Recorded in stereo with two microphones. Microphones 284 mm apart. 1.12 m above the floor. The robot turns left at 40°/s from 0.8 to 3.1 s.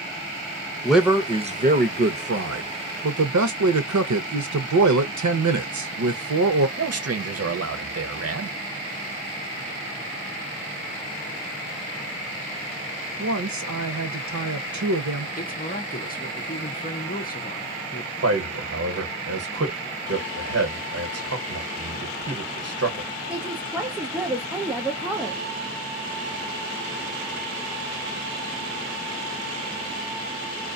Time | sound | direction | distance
0.8 | a man speaking | straight ahead | 0.6 m
6.8 | a man speaking | 60° right (ahead or behind) | 0.6 m
13.2 | a woman speaking | 80° right | 0.7 m
15.4 | a woman speaking | 30° left (ahead or behind) | 0.8 m
18.2 | a man speaking | 60° right (ahead or behind) | 1.2 m
23.3 | a woman speaking | 5° right (ahead or behind) | 0.6 m